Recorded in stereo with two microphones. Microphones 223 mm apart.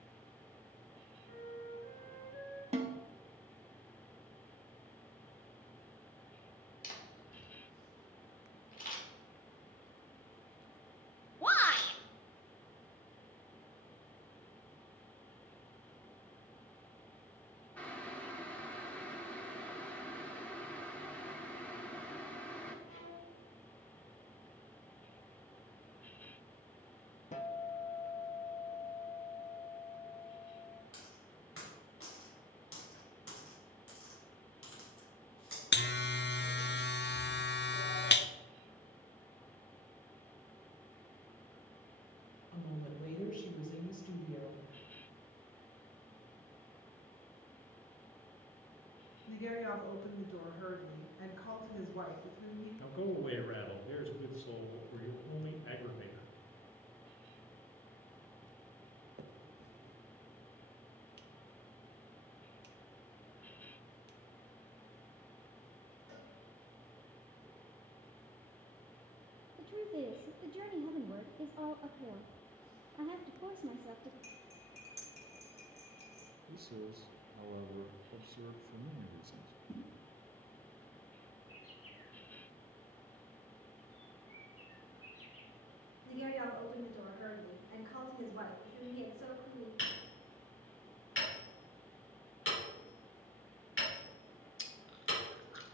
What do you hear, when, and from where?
1.2 s a flute: 65° left (ahead or behind), 2.5 m
2.7 s a snare drum: 30° right (ahead or behind), 1.2 m
6.8 s a camera shutter: 40° left (ahead or behind), 1.8 m
11.4 s a shout: 10° left (ahead or behind), 0.7 m
17.8 s boiling: 5° left (ahead or behind), 1.4 m
22.9 s a violin: 70° left (ahead or behind), 2.5 m
27.3 s a guitar: 35° left (ahead or behind), 0.7 m
30.9 s a dropped coin: 70° left (ahead or behind), 3.5 m
35.7 s a buzzer: 50° left (ahead or behind), 0.5 m
42.5 s a woman speaking: 35° left (ahead or behind), 2 m
49.3 s a woman speaking: 65° left (ahead or behind), 1.1 m
52.8 s a man speaking: 65° left (ahead or behind), 1.4 m
59.2 s a finger snap: 50° right (ahead or behind), 0.6 m
66.1 s a cowbell: 55° left (ahead or behind), 3.5 m
69.6 s a woman speaking: 20° right (ahead or behind), 0.5 m
74.2 s cutlery clinking: 30° right (ahead or behind), 2.5 m
76.5 s a man speaking: 45° right (ahead or behind), 0.6 m
79.7 s a whoosh: 10° left (ahead or behind), 2 m
81.5 s a bird: 80° left, 2.0 m
86.0 s a woman speaking: 75° left (ahead or behind), 3.5 m
89.8 s hammering: 60° left (ahead or behind), 4.5 m
94.6 s chewing: 65° left (ahead or behind), 1.0 m